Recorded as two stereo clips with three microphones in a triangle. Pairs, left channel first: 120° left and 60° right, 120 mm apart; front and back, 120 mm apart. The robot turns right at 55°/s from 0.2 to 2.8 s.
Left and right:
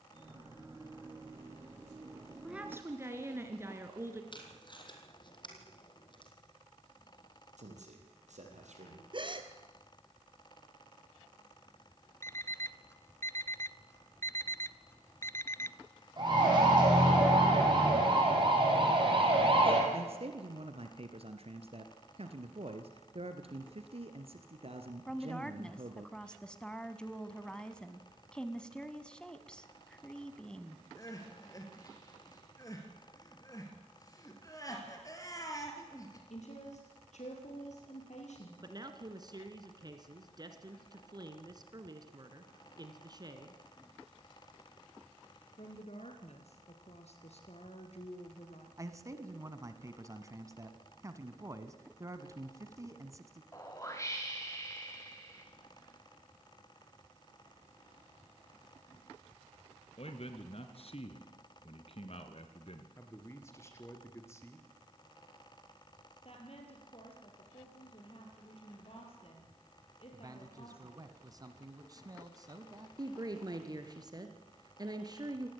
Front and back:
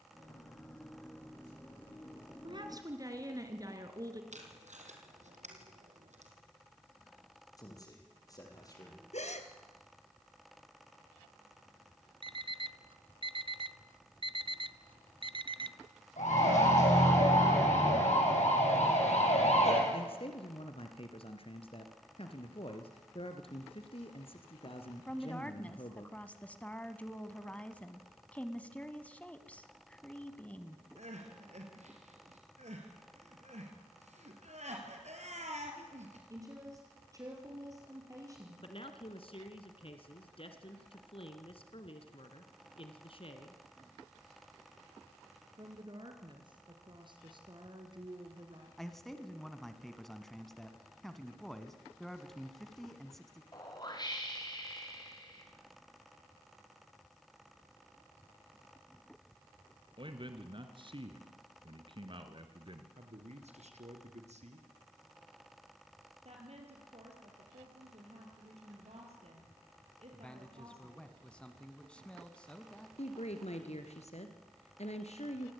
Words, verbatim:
Perhaps when Diana and I are old... Cincy, said Pastrini. It stated in one of my papers on tramps that, counting the voids, there are between fifty and sixty thousand... From the darkness across the star-jeweled horizon came mysterious shapes, creeping. Interest, cheerfulness, and patience. But now came a series of cases destined to fling this earliest murder into the shade. From the darkness across the star-jeweled horizon. I have stated in one of my papers on tramps that, counting the boys, there are between fifty and sixty... Oeyvind did not see him when he came out after dinner. Have the weeds destroyed the good seed? That meant, of course, that the Fultons would have to return to Boston. If the bandages were wet with something which smelled so bad. Be brave, my dear, she said. And I'm sure you...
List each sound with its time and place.
2.4 s a woman speaking: 145° right, 2.5 m; by 4.2 s 125° right, 2.5 m
4.3 s tape being pulled: 170° left, 3 m
7.6 s a man speaking: 60° right, 5.5 m
9.1 s a gasp: 15° right, 1.7 m
12.2 s an alarm clock: straight behind, 0.6 m
16.2 s a siren: 10° right, 8.5 m; by 19.8 s 20° right, 5.5 m
19.9 s a man speaking: 35° right, 2.5 m
25.1 s a woman speaking: 55° left, 1.4 m
31.0 s crying: straight behind, 3.5 m
36.3 s a woman speaking: 120° left, 4.5 m
38.6 s a man speaking: 15° right, 2 m
45.6 s a woman speaking: 135° left, 2.5 m
48.8 s a man speaking: 85° right, 1.7 m
53.5 s a whoosh: 55° left, 4 m
60.0 s a man speaking: 140° left, 2.5 m
63.0 s a man speaking: 175° right, 3 m
66.2 s a woman speaking: 155° left, 4.5 m
70.1 s a man speaking: 75° right, 1.7 m
73.0 s a woman speaking: 5° right, 3 m